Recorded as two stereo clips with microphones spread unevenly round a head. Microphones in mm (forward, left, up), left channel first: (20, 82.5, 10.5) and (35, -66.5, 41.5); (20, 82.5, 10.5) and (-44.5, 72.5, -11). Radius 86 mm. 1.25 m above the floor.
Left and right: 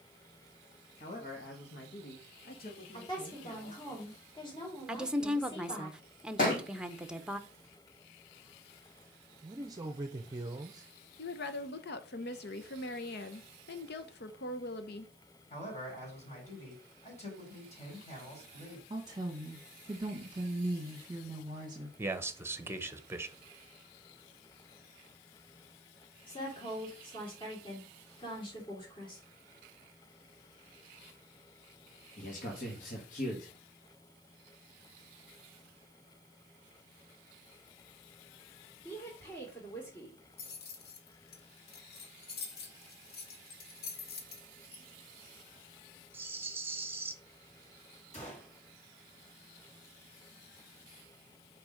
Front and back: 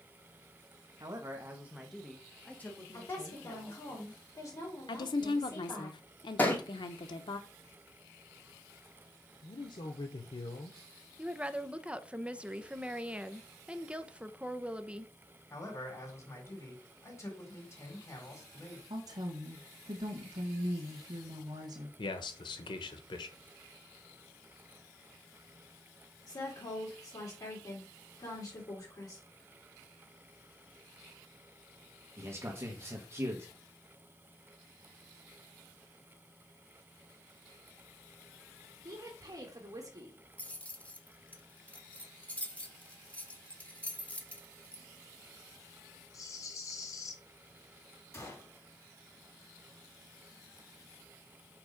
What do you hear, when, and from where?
1.0 s a man speaking: 155° left, 1.3 m; by 3.9 s 55° left, 3.5 m
2.9 s a woman speaking: 40° left, 4 m
4.9 s a woman speaking: straight ahead, 0.8 m
6.4 s a thud: 60° left, 3 m
9.4 s a man speaking: 15° right, 0.8 m
11.2 s a woman speaking: 115° left, 0.8 m
15.5 s a man speaking: 50° left, 4.5 m
18.9 s a woman speaking: 155° right, 1.5 m
22.0 s a man speaking: 5° right, 1.0 m
26.3 s a woman speaking: 35° left, 3 m
32.2 s a man speaking: 140° left, 1.5 m
38.9 s a woman speaking: 165° left, 2 m
40.4 s keys jangling: 75° left, 1.5 m
46.1 s a rattle: 15° right, 1.2 m
48.1 s a gunshot: 55° left, 4.5 m